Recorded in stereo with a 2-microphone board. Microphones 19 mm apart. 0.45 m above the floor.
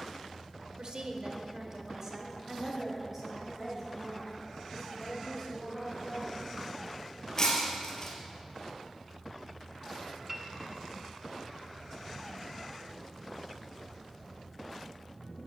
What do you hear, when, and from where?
0.8 s a woman speaking: 50° right (ahead or behind), 1.5 m; by 6.6 s centre (ahead or behind), 6.5 m
7.4 s breaking glass: 25° left (ahead or behind), 3 m
10.3 s a piano: 25° right (ahead or behind), 1.4 m